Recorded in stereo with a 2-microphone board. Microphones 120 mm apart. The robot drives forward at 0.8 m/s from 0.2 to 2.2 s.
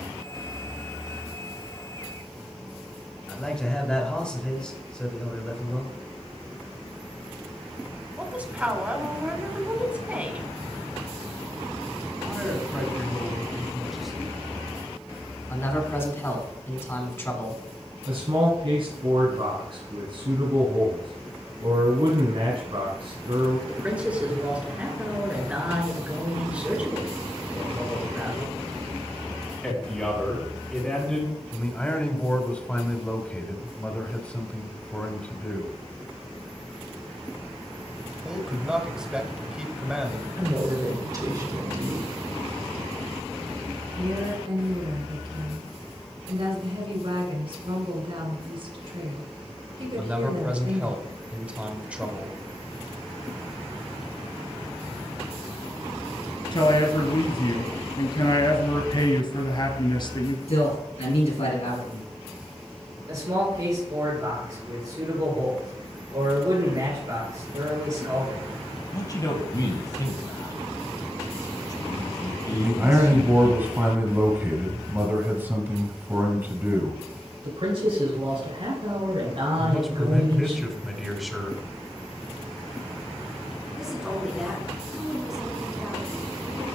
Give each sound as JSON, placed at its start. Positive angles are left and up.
{"t": 3.3, "sound": "a man speaking", "side_deg": 10, "distance_m": 1.2}
{"t": 8.2, "sound": "a woman speaking", "side_deg": -15, "distance_m": 1.3}
{"t": 12.2, "sound": "a man speaking", "side_deg": 0, "distance_m": 1.7}
{"t": 15.5, "sound": "a man speaking", "side_deg": 25, "distance_m": 1.7}
{"t": 18.1, "sound": "a man speaking", "side_deg": -50, "distance_m": 1.8}
{"t": 23.7, "sound": "a man speaking", "side_deg": -10, "distance_m": 3.0}
{"t": 29.6, "sound": "a man speaking", "side_deg": 10, "distance_m": 2.5}
{"t": 31.5, "sound": "a man speaking", "side_deg": 15, "distance_m": 1.1}
{"t": 38.2, "sound": "a man speaking", "side_deg": -5, "distance_m": 1.0}
{"t": 40.4, "sound": "a woman speaking", "side_deg": -35, "distance_m": 3.0}
{"t": 44.0, "sound": "a woman speaking", "side_deg": -55, "distance_m": 2.5}
{"t": 50.0, "sound": "a man speaking", "side_deg": -10, "distance_m": 1.2}
{"t": 56.5, "sound": "a man speaking", "side_deg": 45, "distance_m": 1.4}
{"t": 60.5, "sound": "a man speaking", "side_deg": 70, "distance_m": 4.0}
{"t": 63.1, "sound": "a man speaking", "side_deg": -45, "distance_m": 4.0}
{"t": 68.9, "sound": "a man speaking", "side_deg": 35, "distance_m": 1.8}
{"t": 72.5, "sound": "a man speaking", "side_deg": -20, "distance_m": 1.3}
{"t": 77.4, "sound": "a man speaking", "side_deg": -55, "distance_m": 3.0}
{"t": 79.6, "sound": "a man speaking", "side_deg": 0, "distance_m": 1.6}
{"t": 83.8, "sound": "a woman speaking", "side_deg": -5, "distance_m": 2.5}